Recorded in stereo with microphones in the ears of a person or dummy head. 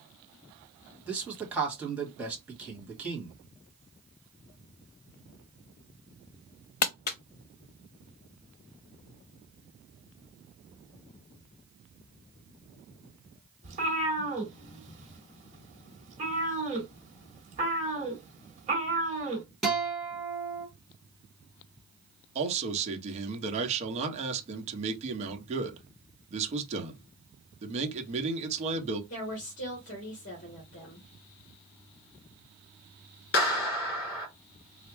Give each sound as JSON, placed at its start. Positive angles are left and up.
{"t": 1.1, "sound": "a man speaking", "side_deg": -5, "distance_m": 1.7}
{"t": 6.8, "sound": "crumpling", "side_deg": 50, "distance_m": 0.5}
{"t": 13.6, "sound": "a cat meowing", "side_deg": -35, "distance_m": 1.3}
{"t": 19.6, "sound": "a guitar", "side_deg": 0, "distance_m": 2.0}
{"t": 22.4, "sound": "a man speaking", "side_deg": -35, "distance_m": 1.0}
{"t": 29.1, "sound": "a woman speaking", "side_deg": 40, "distance_m": 1.2}
{"t": 33.3, "sound": "a clap", "side_deg": 50, "distance_m": 2.0}